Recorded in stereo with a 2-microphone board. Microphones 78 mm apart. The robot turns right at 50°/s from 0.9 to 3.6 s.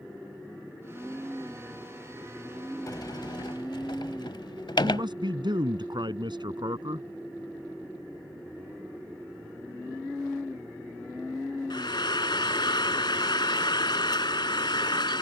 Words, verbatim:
"You must be doomed," cried Mister Parker.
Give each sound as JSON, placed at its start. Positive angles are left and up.
{"t": 2.9, "sound": "a sliding door", "side_deg": 50}
{"t": 4.8, "sound": "a man speaking", "side_deg": -75}
{"t": 11.7, "sound": "frying", "side_deg": 85}